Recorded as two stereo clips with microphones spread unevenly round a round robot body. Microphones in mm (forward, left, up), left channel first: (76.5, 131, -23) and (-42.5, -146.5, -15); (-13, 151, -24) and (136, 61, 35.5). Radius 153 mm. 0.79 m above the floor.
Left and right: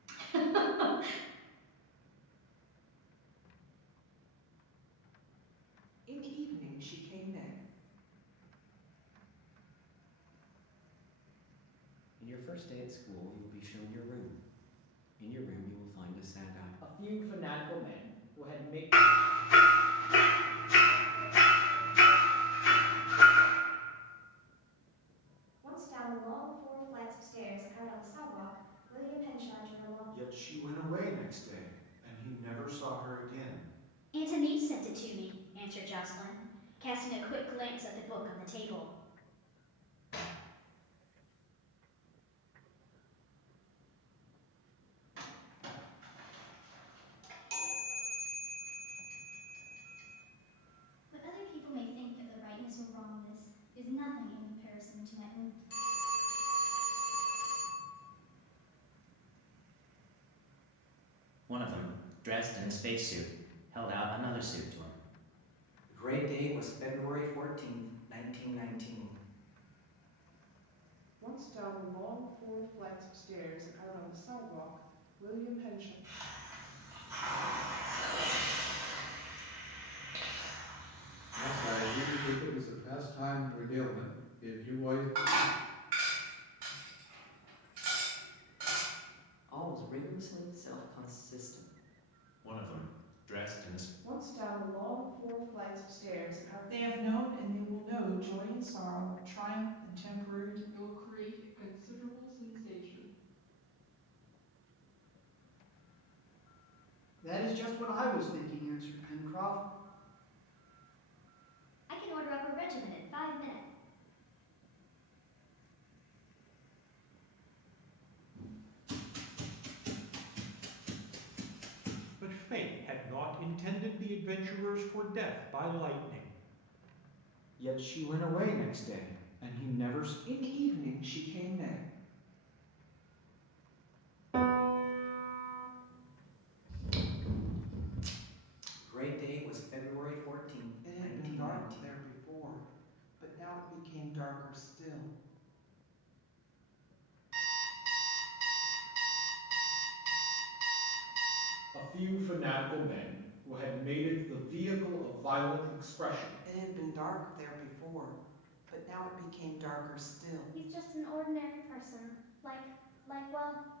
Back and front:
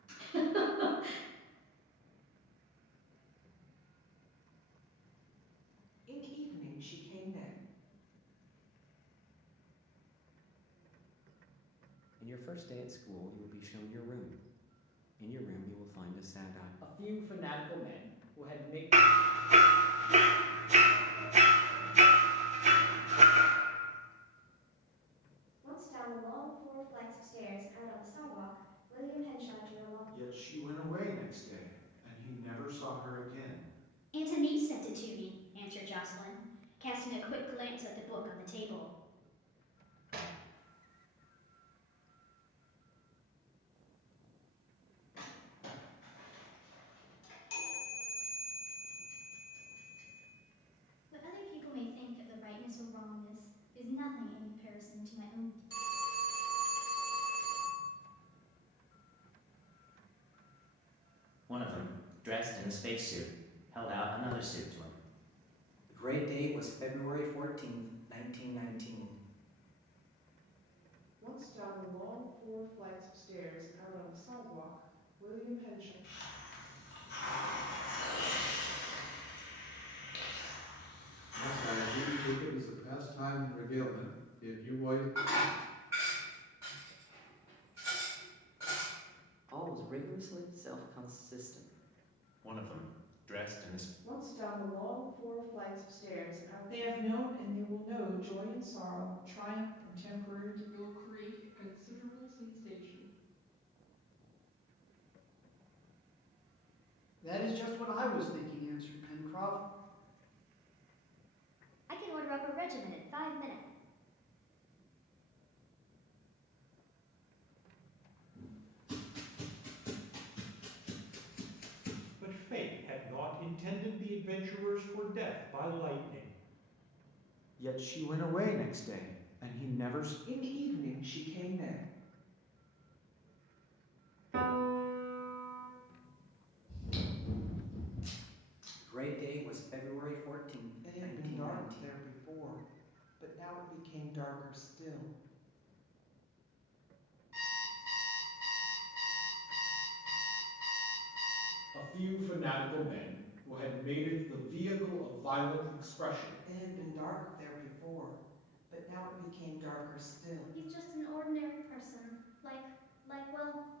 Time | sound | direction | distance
0.1 | a giggle | 100° right | 1.4 m
6.1 | a woman speaking | 175° right | 1.3 m
12.2 | a man speaking | 110° left | 0.6 m
16.8 | a man speaking | 140° left | 0.6 m
18.9 | hammering | 30° left | 0.6 m
25.6 | a woman speaking | 145° right | 2 m
30.1 | a man speaking | 155° right | 1.9 m
34.1 | a woman speaking | 130° left | 1.2 m
40.1 | knocking | 15° left | 0.7 m
45.2 | crumpling | 165° right | 1.8 m
47.2 | a chime | 175° right | 1.1 m
51.1 | a woman speaking | 110° left | 1.9 m
55.7 | a phone ringing | 80° left | 1.8 m
61.5 | a man speaking | 145° right | 0.6 m
65.9 | a man speaking | 85° left | 1.7 m
71.2 | a woman speaking | 110° right | 0.8 m
76.0 | a hiss | 165° left | 0.8 m
81.3 | a man speaking | 125° left | 1.8 m
85.2 | dishes clattering | 115° right | 1.7 m
89.5 | a man speaking | 60° left | 1.2 m
92.4 | a man speaking | 80° left | 1.3 m
94.0 | a woman speaking | 135° right | 1.1 m
96.7 | a woman speaking | 130° right | 1.7 m
100.7 | a woman speaking | 110° left | 1.8 m
107.2 | a man speaking | 125° left | 1.2 m
111.9 | a woman speaking | 60° left | 0.8 m
118.3 | footsteps | 105° right | 1.7 m
122.2 | a man speaking | 80° right | 0.6 m
127.6 | a man speaking | 125° left | 0.6 m
130.3 | a woman speaking | 155° right | 0.7 m
134.3 | a piano | 40° right | 0.5 m
136.7 | chewing | 140° right | 0.7 m
138.8 | a man speaking | 80° left | 1.4 m
140.8 | a woman speaking | 110° left | 1.2 m
147.3 | an alarm clock | 115° right | 0.9 m
151.7 | a man speaking | straight behind | 1.0 m
156.4 | a woman speaking | 95° right | 0.9 m
160.5 | a woman speaking | 150° left | 1.4 m